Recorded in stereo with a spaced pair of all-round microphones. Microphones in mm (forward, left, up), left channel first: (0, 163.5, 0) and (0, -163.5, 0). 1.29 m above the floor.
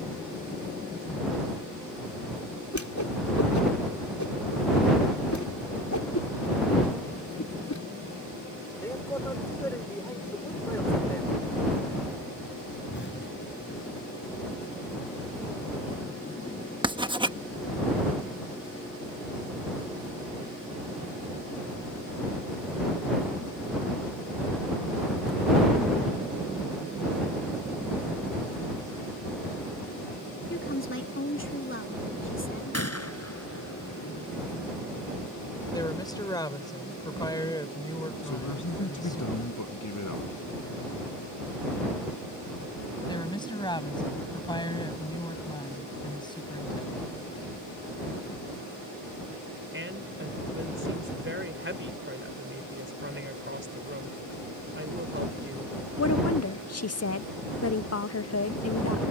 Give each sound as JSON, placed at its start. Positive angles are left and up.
{"t": 2.7, "sound": "a whoosh", "side_deg": 60}
{"t": 8.8, "sound": "a man speaking", "side_deg": 5}
{"t": 12.9, "sound": "an explosion", "side_deg": 35}
{"t": 16.8, "sound": "writing", "side_deg": -15}
{"t": 30.5, "sound": "a woman speaking", "side_deg": 40}
{"t": 32.7, "sound": "a gunshot", "side_deg": 50}
{"t": 35.7, "sound": "a woman speaking", "side_deg": 10}
{"t": 38.2, "sound": "a man speaking", "side_deg": 65}
{"t": 43.1, "sound": "a woman speaking", "side_deg": 15}
{"t": 49.7, "sound": "a woman speaking", "side_deg": -35}
{"t": 56.0, "sound": "a woman speaking", "side_deg": 50}